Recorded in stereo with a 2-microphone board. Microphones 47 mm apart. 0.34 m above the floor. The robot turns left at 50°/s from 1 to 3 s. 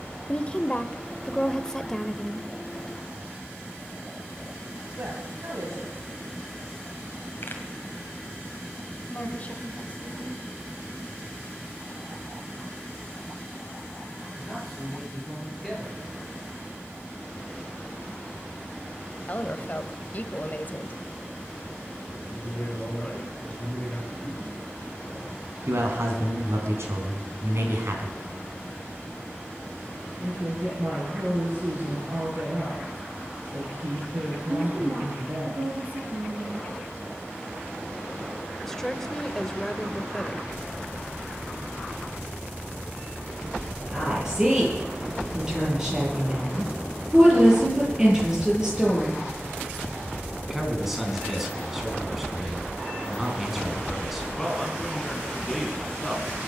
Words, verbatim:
When he came back, the girl had sat down again. Well, how is it? Margaret shook his head slowly. Perhaps we may be going together. Eleanor felt equal amazement. You are a husband and lovely children. You may be happy. You can get my clothes all day out. It strikes me as rather pathetic. I see, returned the shaggy man, who had listened with interest to the story. Cover the son's desk with a circular screen. I'll not answer the purpose. Well, I'm doing your duty myself.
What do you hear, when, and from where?
0.3 s a woman speaking: 25° left (ahead or behind), 0.9 m; by 2.5 s 5° right (ahead or behind), 0.9 m
5.0 s a woman speaking: 60° right (ahead or behind), 2.5 m
7.4 s a pop: 50° left (ahead or behind), 2 m
9.1 s a woman speaking: 30° left (ahead or behind), 2 m
14.3 s a man speaking: centre (ahead or behind), 6.5 m
19.3 s a woman speaking: 35° left (ahead or behind), 1.2 m
22.1 s a man speaking: 20° left (ahead or behind), 6.5 m
25.7 s a man speaking: 70° right (ahead or behind), 4 m
30.2 s a woman speaking: 50° right (ahead or behind), 6.5 m
34.5 s a woman speaking: 40° right (ahead or behind), 4 m
38.6 s a woman speaking: 10° left (ahead or behind), 1.3 m
43.9 s a woman speaking: 15° right (ahead or behind), 8 m
50.5 s a man speaking: 5° right (ahead or behind), 3.5 m
54.4 s a man speaking: 5° left (ahead or behind), 3 m